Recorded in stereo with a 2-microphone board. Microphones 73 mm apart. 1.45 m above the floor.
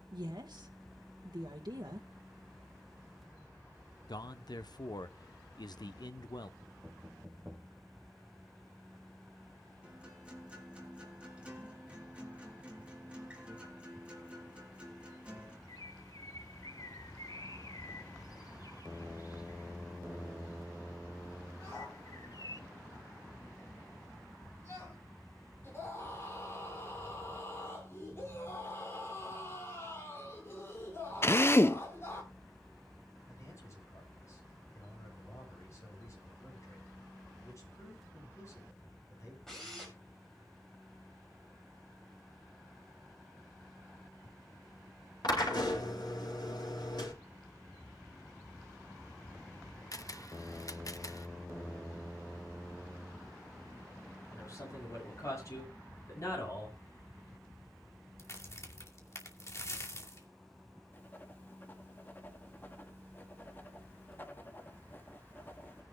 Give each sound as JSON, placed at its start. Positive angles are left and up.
{"t": 0.1, "sound": "a woman speaking", "side_deg": -85, "distance_m": 1.4}
{"t": 4.1, "sound": "a man speaking", "side_deg": 65, "distance_m": 0.7}
{"t": 6.6, "sound": "knocking", "side_deg": -5, "distance_m": 6.0}
{"t": 9.8, "sound": "a guitar", "side_deg": -15, "distance_m": 3.0}
{"t": 15.7, "sound": "a bird", "side_deg": 55, "distance_m": 0.6}
{"t": 21.6, "sound": "a shout", "side_deg": 35, "distance_m": 7.5}
{"t": 25.6, "sound": "a scream", "side_deg": 35, "distance_m": 4.5}
{"t": 31.2, "sound": "a drill", "side_deg": 35, "distance_m": 0.6}
{"t": 33.3, "sound": "a man speaking", "side_deg": 40, "distance_m": 9.0}
{"t": 39.5, "sound": "a drill", "side_deg": 5, "distance_m": 7.5}
{"t": 45.2, "sound": "a drill", "side_deg": 80, "distance_m": 4.0}
{"t": 49.9, "sound": "a camera shutter", "side_deg": 50, "distance_m": 0.8}
{"t": 54.3, "sound": "a man speaking", "side_deg": 45, "distance_m": 9.0}
{"t": 58.2, "sound": "a crack", "side_deg": 40, "distance_m": 2.5}
{"t": 60.9, "sound": "writing", "side_deg": 25, "distance_m": 1.3}